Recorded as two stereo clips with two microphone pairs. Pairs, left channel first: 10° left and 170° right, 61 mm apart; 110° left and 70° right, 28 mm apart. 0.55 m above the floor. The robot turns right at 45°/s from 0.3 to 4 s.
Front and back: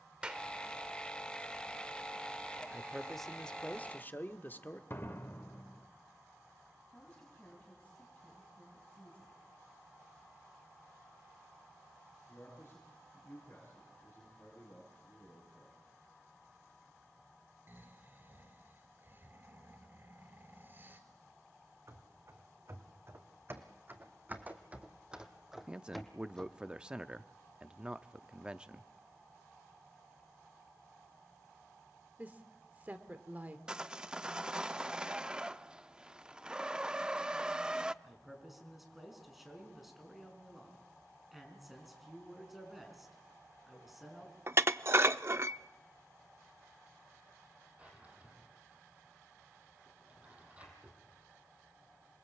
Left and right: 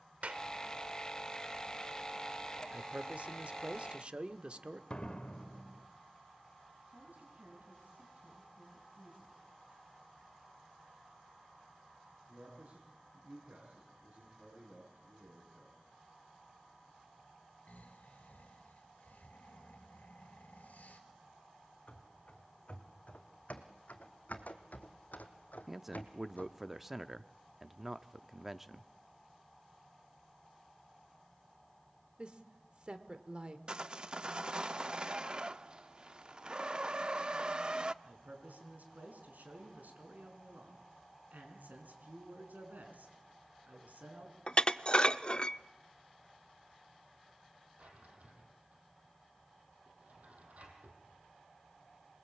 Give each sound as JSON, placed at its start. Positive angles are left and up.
{"t": 0.2, "sound": "a clap", "azimuth_deg": -100, "distance_m": 1.3}
{"t": 2.7, "sound": "a man speaking", "azimuth_deg": -95, "distance_m": 1.3}
{"t": 4.9, "sound": "a door slam", "azimuth_deg": 55, "distance_m": 1.8}
{"t": 6.9, "sound": "a woman speaking", "azimuth_deg": -55, "distance_m": 5.0}
{"t": 12.3, "sound": "a man speaking", "azimuth_deg": -55, "distance_m": 8.0}
{"t": 17.7, "sound": "snoring", "azimuth_deg": 135, "distance_m": 3.5}
{"t": 21.9, "sound": "running footsteps", "azimuth_deg": 155, "distance_m": 2.5}
{"t": 25.7, "sound": "a man speaking", "azimuth_deg": -120, "distance_m": 0.6}
{"t": 32.2, "sound": "a woman speaking", "azimuth_deg": -115, "distance_m": 1.7}
{"t": 33.7, "sound": "sawing", "azimuth_deg": -95, "distance_m": 0.5}
{"t": 38.0, "sound": "a man speaking", "azimuth_deg": -85, "distance_m": 5.0}
{"t": 44.5, "sound": "dishes clattering", "azimuth_deg": 155, "distance_m": 0.6}
{"t": 47.8, "sound": "a drawer", "azimuth_deg": -105, "distance_m": 4.5}